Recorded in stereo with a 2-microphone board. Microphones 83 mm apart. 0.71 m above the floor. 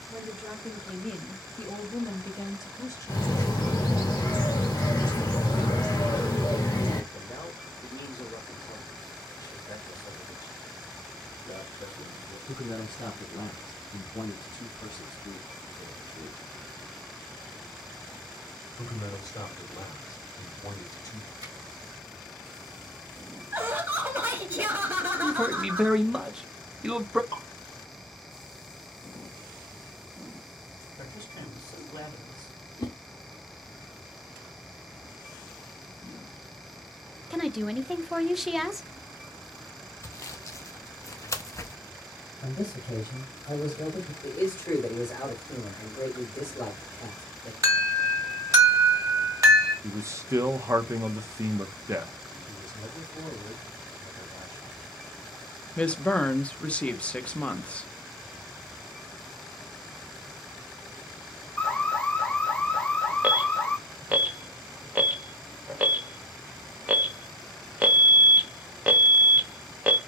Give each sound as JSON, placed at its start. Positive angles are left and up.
{"t": 0.1, "sound": "a woman speaking", "side_deg": -15, "distance_m": 1.0}
{"t": 3.1, "sound": "a bird", "side_deg": 60, "distance_m": 1.9}
{"t": 7.1, "sound": "a man speaking", "side_deg": 55, "distance_m": 3.0}
{"t": 12.5, "sound": "a man speaking", "side_deg": 75, "distance_m": 2.5}
{"t": 18.8, "sound": "a man speaking", "side_deg": 55, "distance_m": 2.0}
{"t": 21.4, "sound": "a finger snap", "side_deg": -50, "distance_m": 1.4}
{"t": 23.5, "sound": "laughter", "side_deg": -30, "distance_m": 1.3}
{"t": 25.2, "sound": "a man speaking", "side_deg": -10, "distance_m": 0.6}
{"t": 27.3, "sound": "dripping", "side_deg": 75, "distance_m": 2.5}
{"t": 31.0, "sound": "a man speaking", "side_deg": 65, "distance_m": 2.5}
{"t": 32.8, "sound": "a whoosh", "side_deg": 55, "distance_m": 0.8}
{"t": 37.3, "sound": "a woman speaking", "side_deg": -5, "distance_m": 0.6}
{"t": 40.0, "sound": "sawing", "side_deg": 40, "distance_m": 0.6}
{"t": 42.4, "sound": "a man speaking", "side_deg": 60, "distance_m": 2.0}
{"t": 44.2, "sound": "a man speaking", "side_deg": 45, "distance_m": 1.6}
{"t": 47.6, "sound": "an alarm", "side_deg": -40, "distance_m": 1.9}
{"t": 49.8, "sound": "a man speaking", "side_deg": -35, "distance_m": 0.7}
{"t": 52.4, "sound": "a man speaking", "side_deg": 75, "distance_m": 3.0}
{"t": 55.8, "sound": "a woman speaking", "side_deg": 15, "distance_m": 0.6}
{"t": 61.6, "sound": "an alarm", "side_deg": 15, "distance_m": 0.7}
{"t": 63.2, "sound": "an alarm", "side_deg": -20, "distance_m": 0.7}